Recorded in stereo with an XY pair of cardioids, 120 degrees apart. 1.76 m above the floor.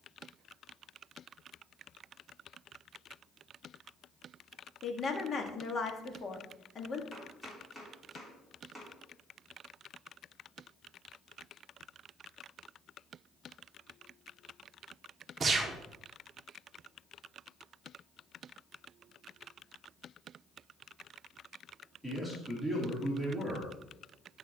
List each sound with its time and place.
4.8 s a woman speaking: 40° left, 1.7 m
7.1 s chopping: 15° left, 3.5 m
15.4 s a gunshot: 25° right, 1.3 m
22.0 s a man speaking: 5° left, 3 m